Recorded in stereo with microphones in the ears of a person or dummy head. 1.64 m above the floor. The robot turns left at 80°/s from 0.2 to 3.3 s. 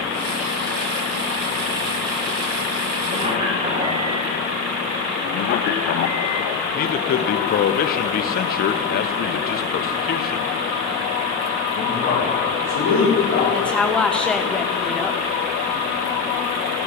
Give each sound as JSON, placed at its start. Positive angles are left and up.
{"t": 3.1, "sound": "a man speaking", "side_deg": -55, "distance_m": 2.0}
{"t": 5.3, "sound": "a man speaking", "side_deg": 40, "distance_m": 0.5}
{"t": 6.7, "sound": "a man speaking", "side_deg": 50, "distance_m": 0.6}
{"t": 11.7, "sound": "a man speaking", "side_deg": 55, "distance_m": 4.0}
{"t": 13.5, "sound": "a woman speaking", "side_deg": 0, "distance_m": 0.5}